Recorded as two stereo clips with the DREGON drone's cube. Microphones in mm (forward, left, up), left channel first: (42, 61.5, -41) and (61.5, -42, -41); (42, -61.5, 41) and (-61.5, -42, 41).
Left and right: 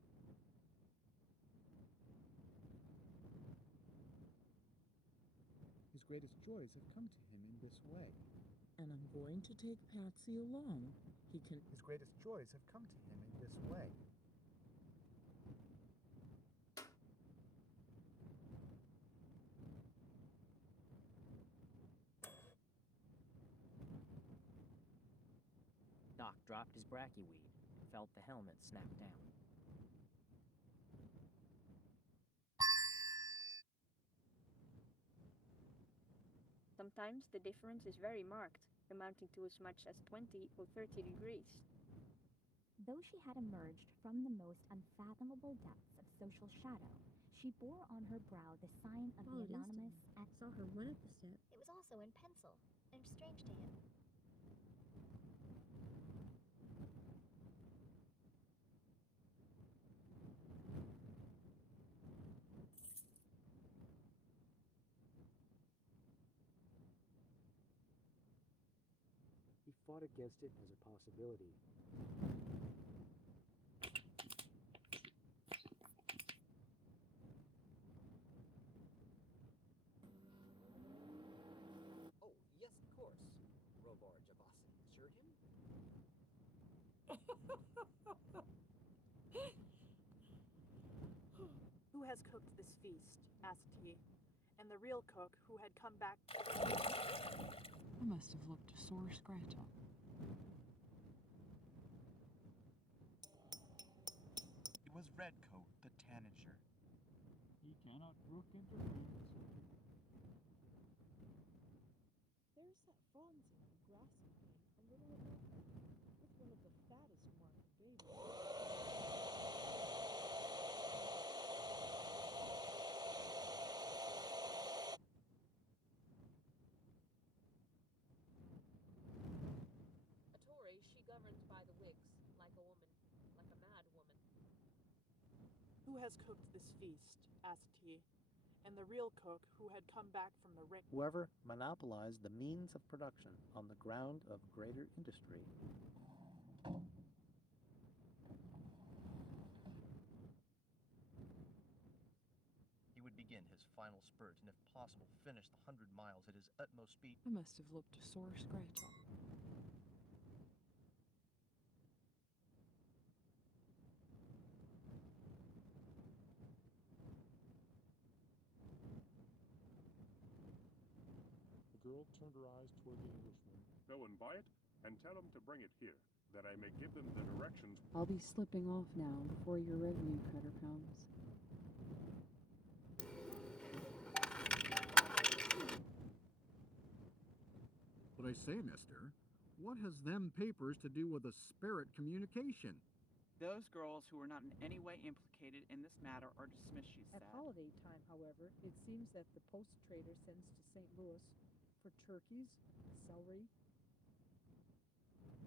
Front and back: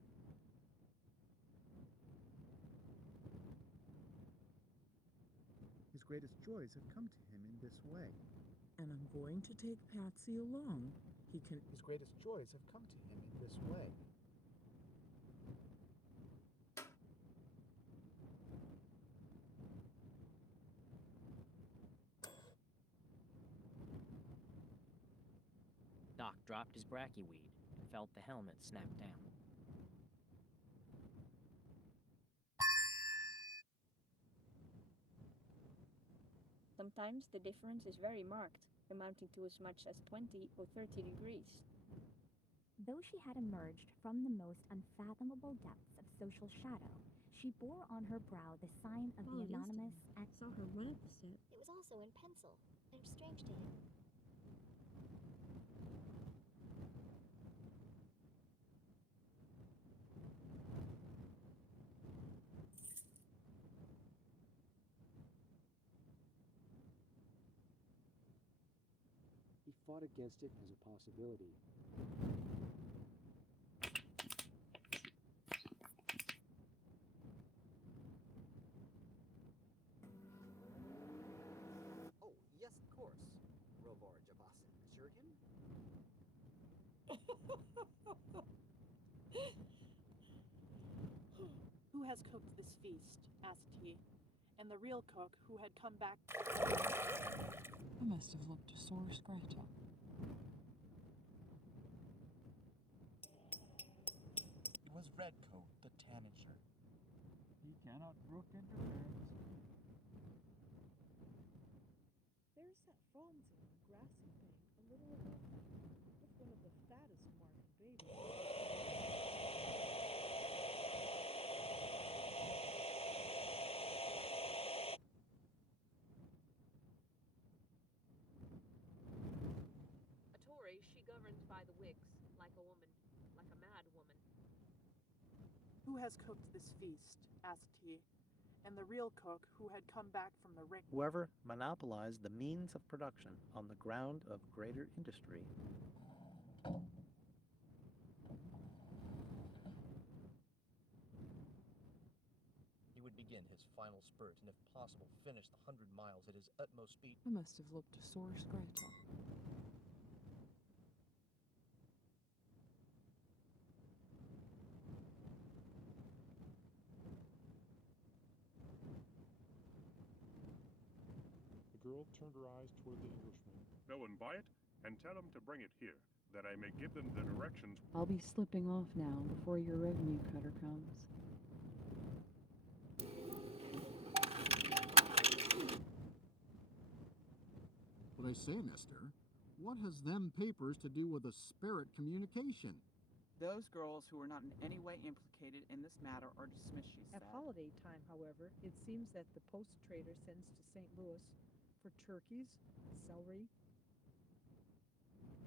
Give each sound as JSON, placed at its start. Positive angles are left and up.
{"t": 5.9, "sound": "a man speaking", "azimuth_deg": 115}
{"t": 8.8, "sound": "a woman speaking", "azimuth_deg": 55}
{"t": 11.7, "sound": "a man speaking", "azimuth_deg": -20}
{"t": 16.8, "sound": "a clap", "azimuth_deg": 50}
{"t": 22.2, "sound": "a microwave", "azimuth_deg": 35}
{"t": 26.2, "sound": "a man speaking", "azimuth_deg": 75}
{"t": 32.6, "sound": "a bell", "azimuth_deg": -130}
{"t": 36.8, "sound": "a woman speaking", "azimuth_deg": 175}
{"t": 42.8, "sound": "a woman speaking", "azimuth_deg": -60}
{"t": 49.3, "sound": "a woman speaking", "azimuth_deg": -35}
{"t": 51.5, "sound": "a woman speaking", "azimuth_deg": 180}
{"t": 62.7, "sound": "keys jangling", "azimuth_deg": 105}
{"t": 69.7, "sound": "a man speaking", "azimuth_deg": 165}
{"t": 73.8, "sound": "a pop", "azimuth_deg": -100}
{"t": 80.0, "sound": "a microwave", "azimuth_deg": -70}
{"t": 82.2, "sound": "a man speaking", "azimuth_deg": 120}
{"t": 87.1, "sound": "a giggle", "azimuth_deg": -150}
{"t": 91.9, "sound": "a woman speaking", "azimuth_deg": 160}
{"t": 96.3, "sound": "a splash", "azimuth_deg": 105}
{"t": 98.0, "sound": "a woman speaking", "azimuth_deg": -160}
{"t": 103.2, "sound": "a bicycle bell", "azimuth_deg": -35}
{"t": 104.9, "sound": "a man speaking", "azimuth_deg": -160}
{"t": 107.6, "sound": "a man speaking", "azimuth_deg": 110}
{"t": 112.6, "sound": "a woman speaking", "azimuth_deg": -125}
{"t": 118.0, "sound": "a hair dryer", "azimuth_deg": -30}
{"t": 130.3, "sound": "a woman speaking", "azimuth_deg": -110}
{"t": 135.9, "sound": "a woman speaking", "azimuth_deg": -65}
{"t": 140.9, "sound": "a man speaking", "azimuth_deg": 80}
{"t": 146.0, "sound": "a sliding door", "azimuth_deg": -45}
{"t": 152.9, "sound": "a man speaking", "azimuth_deg": -160}
{"t": 157.2, "sound": "a woman speaking", "azimuth_deg": 20}
{"t": 158.8, "sound": "a clink", "azimuth_deg": -45}
{"t": 171.7, "sound": "a man speaking", "azimuth_deg": 70}
{"t": 173.9, "sound": "a man speaking", "azimuth_deg": 85}
{"t": 177.9, "sound": "a woman speaking", "azimuth_deg": 65}
{"t": 183.0, "sound": "a dropped coin", "azimuth_deg": 180}
{"t": 188.2, "sound": "a man speaking", "azimuth_deg": 30}
{"t": 193.4, "sound": "a woman speaking", "azimuth_deg": 25}
{"t": 197.1, "sound": "a woman speaking", "azimuth_deg": 85}